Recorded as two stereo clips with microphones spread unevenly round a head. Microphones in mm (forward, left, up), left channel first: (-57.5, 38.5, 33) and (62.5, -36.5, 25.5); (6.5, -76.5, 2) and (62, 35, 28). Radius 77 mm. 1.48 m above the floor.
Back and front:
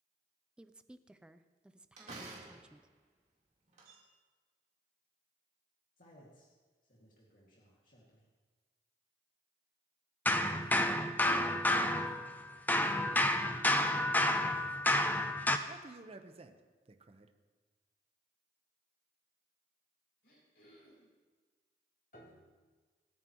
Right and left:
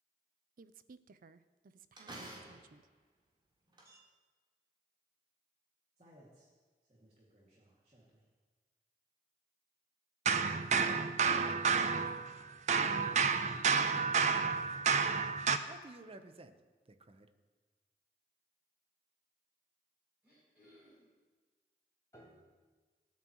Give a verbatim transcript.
He would speak to her of his power and attachment. Silence, said Mister Grimshaw sharply. What do you represent? They cried.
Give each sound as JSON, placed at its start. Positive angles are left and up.
{"t": 0.6, "sound": "a woman speaking", "azimuth_deg": 50, "distance_m": 0.6}
{"t": 2.0, "sound": "a door slam", "azimuth_deg": 10, "distance_m": 4.0}
{"t": 3.9, "sound": "a clink", "azimuth_deg": -5, "distance_m": 6.5}
{"t": 6.0, "sound": "a man speaking", "azimuth_deg": 115, "distance_m": 2.5}
{"t": 10.2, "sound": "hammering", "azimuth_deg": 70, "distance_m": 0.6}
{"t": 15.7, "sound": "a man speaking", "azimuth_deg": 20, "distance_m": 1.1}
{"t": 20.2, "sound": "throat clearing", "azimuth_deg": 145, "distance_m": 7.0}
{"t": 22.1, "sound": "a piano", "azimuth_deg": 165, "distance_m": 2.0}